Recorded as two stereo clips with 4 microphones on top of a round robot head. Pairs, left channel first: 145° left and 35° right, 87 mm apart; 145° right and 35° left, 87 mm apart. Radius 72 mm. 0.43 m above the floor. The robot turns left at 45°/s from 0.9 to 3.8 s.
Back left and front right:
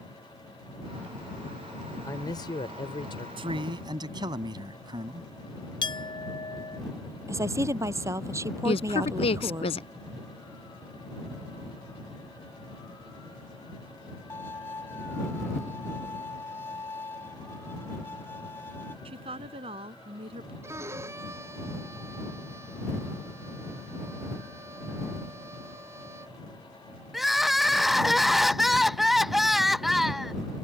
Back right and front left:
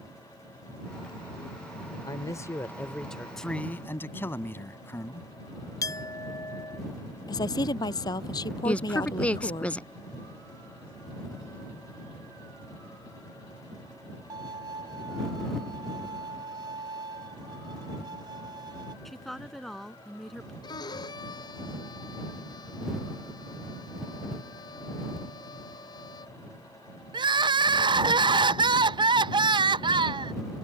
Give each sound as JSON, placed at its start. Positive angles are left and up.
{"t": 2.0, "sound": "a man speaking", "azimuth_deg": -175}
{"t": 3.4, "sound": "a man speaking", "azimuth_deg": -55}
{"t": 5.8, "sound": "a clink", "azimuth_deg": 170}
{"t": 7.3, "sound": "a woman speaking", "azimuth_deg": -95}
{"t": 8.7, "sound": "a woman speaking", "azimuth_deg": 140}
{"t": 14.3, "sound": "a violin", "azimuth_deg": 75}
{"t": 19.1, "sound": "a woman speaking", "azimuth_deg": -55}
{"t": 20.6, "sound": "a violin", "azimuth_deg": -100}
{"t": 27.1, "sound": "crying", "azimuth_deg": 50}